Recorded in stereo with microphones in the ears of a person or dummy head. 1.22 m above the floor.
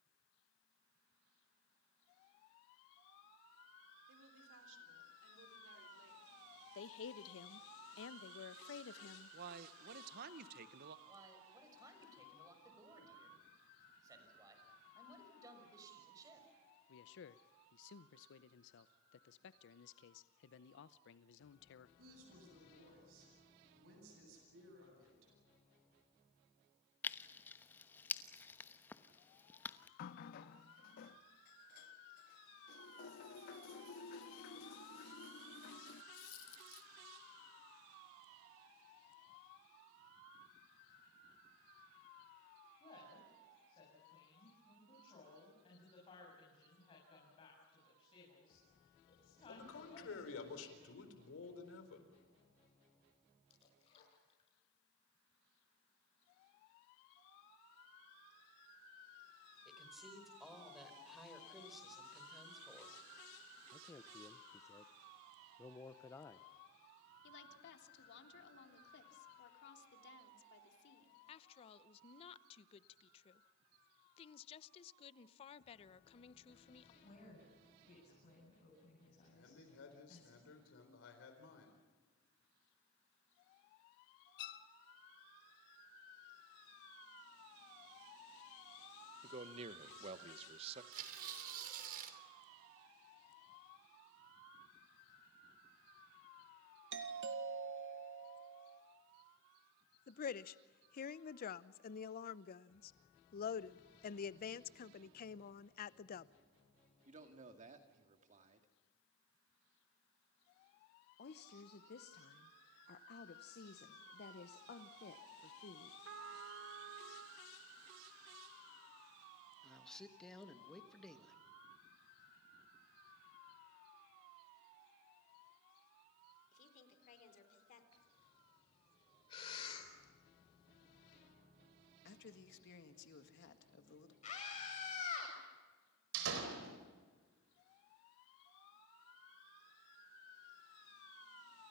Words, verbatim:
They will be fashionable and will be married later. They hated him, and they were afraid of him. Why, what a time you've taken to lock... Why, what a time you've taken to lock the door, dear, said his wife. And what have you done with the sheet and chef? Reassured, he soon persuaded himself that the spectre in this case had been the offspring of his own terror. Whose was the voice? Whence his fear of it? On the contrary, I must do it more than ever. It concedes all that higher criticism contends for. I can't see him, he said. No more could I. He liked best to wander along the cliffs or across the downs by the sea. After all, it was not too good to be true. Things just as good and far better are coming true for me. Where? He exclaimed, opening his eyes. Andy had his standards, and I had mine. To go near him while he is receptive. The British, hearing the drums and the alarm guns, loaded, and the advance company came on at the double. You don't know that, he replied. Oysters at this time are out of season, that is, unfit for food. I'll sit down and wait for daylight. If you think the Kragans are pathetic. After the experience you have had of the little...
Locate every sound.
4.1 s a woman speaking: 80° right, 3.5 m
6.8 s a woman speaking: 80° left, 0.9 m
9.3 s a man speaking: 55° right (ahead or behind), 1.2 m
11.1 s a man speaking: 20° right (ahead or behind), 6 m
16.9 s a man speaking: 70° left (ahead or behind), 0.7 m
22.0 s a woman speaking: 90° right, 8.5 m
27.0 s tearing paper: 15° left (ahead or behind), 1.1 m
30.0 s a running tap: 55° left (ahead or behind), 1.0 m
36.1 s a dropped coin: 55° left (ahead or behind), 2.5 m
42.8 s a woman speaking: 35° left (ahead or behind), 7 m
49.5 s a man speaking: 85° left, 4.5 m
53.5 s a splash: 40° left (ahead or behind), 8 m
59.6 s a woman speaking: centre (ahead or behind), 5 m
63.7 s a man speaking: 15° left (ahead or behind), 0.8 m
67.2 s a woman speaking: 65° left (ahead or behind), 3.5 m
71.3 s a woman speaking: 35° left (ahead or behind), 1.0 m
77.0 s a woman speaking: 40° left (ahead or behind), 8.5 m
79.3 s a man speaking: 75° left (ahead or behind), 3.5 m
84.4 s a violin: 55° left (ahead or behind), 1.5 m
89.2 s a man speaking: 40° right (ahead or behind), 1.1 m
90.9 s tearing paper: 55° right (ahead or behind), 2.5 m
96.9 s a doorbell: 60° right (ahead or behind), 2 m
100.1 s a woman speaking: 45° left (ahead or behind), 0.7 m
107.0 s a man speaking: 40° right (ahead or behind), 2.0 m
111.2 s a woman speaking: 50° left (ahead or behind), 1.2 m
116.0 s a trumpet: 75° right (ahead or behind), 1.2 m
119.6 s a man speaking: 5° left (ahead or behind), 1.7 m
126.5 s a woman speaking: 45° left (ahead or behind), 4.5 m
127.9 s breathing: 35° left (ahead or behind), 4.5 m
132.1 s a man speaking: 55° left (ahead or behind), 2 m
134.2 s a scream: 40° left (ahead or behind), 7.5 m
136.1 s a door slam: 75° right (ahead or behind), 4 m